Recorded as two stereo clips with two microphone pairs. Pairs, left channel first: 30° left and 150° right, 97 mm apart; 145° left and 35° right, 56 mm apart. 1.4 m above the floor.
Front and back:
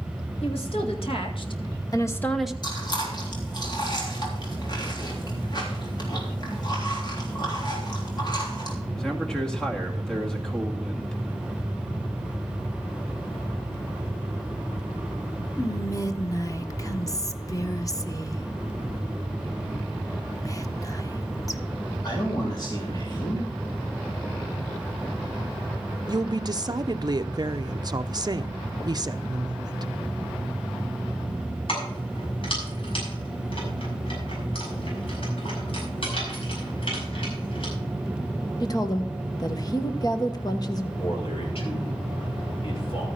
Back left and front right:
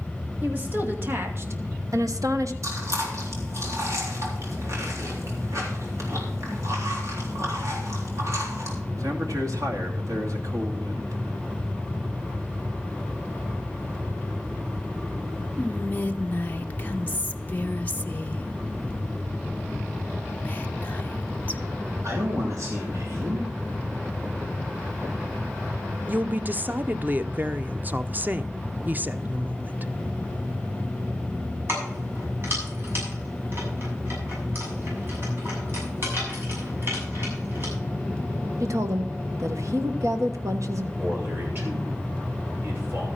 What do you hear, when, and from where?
0.4 s a woman speaking: 15° left, 3 m; by 2.5 s 65° right, 1.0 m
2.6 s chewing: 10° right, 3.5 m
8.9 s a man speaking: 50° right, 2 m
15.6 s whispering: 85° left, 0.7 m
22.0 s a man speaking: 10° right, 3 m
26.1 s a woman speaking: 100° right, 0.6 m
31.7 s keys jangling: 5° left, 7 m
38.6 s a woman speaking: 15° right, 1.3 m
41.0 s a man speaking: 10° left, 6 m